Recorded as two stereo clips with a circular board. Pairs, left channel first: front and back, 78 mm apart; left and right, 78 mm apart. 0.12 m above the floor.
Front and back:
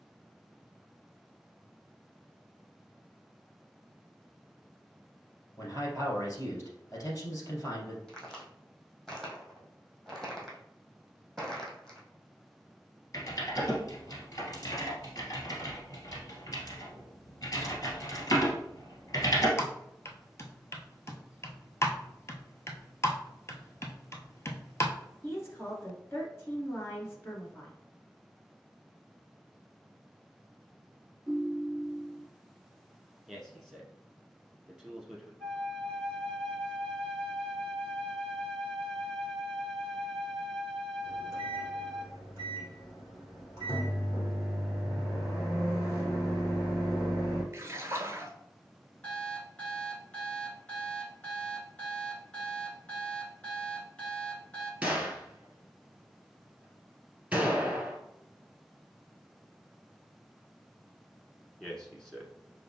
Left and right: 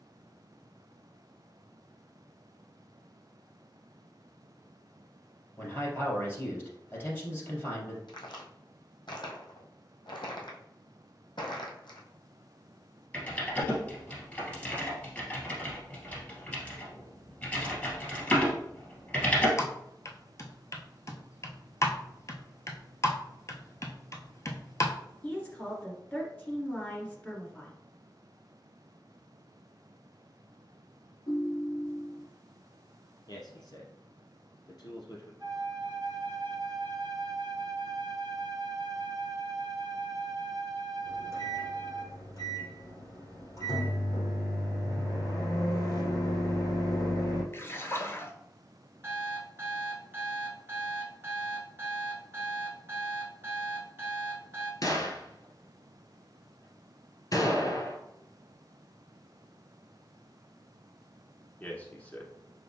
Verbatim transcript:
When high power is used, attention is confined with He is called the thirteen-line spermophile. Yes, he said. The tools which would... Yes, he said.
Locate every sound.
5.6 s a man speaking: 40° left, 2.5 m
8.1 s a crack: 85° left, 1.5 m
13.1 s typing on a keyboard: 25° left, 2 m
19.6 s typing on a keyboard: 50° left, 0.7 m
25.2 s a woman speaking: 25° left, 2.0 m
31.3 s a ringtone: 85° left, 2.5 m
33.3 s a man speaking: 90° left, 2 m
35.4 s a flute: 80° right, 1.2 m
41.0 s a microwave: 55° left, 2.5 m
47.5 s a splash: 135° left, 0.6 m
49.0 s an alarm clock: 60° right, 1.0 m
54.8 s a gunshot: 105° left, 1.3 m
61.6 s a man speaking: 75° left, 1.1 m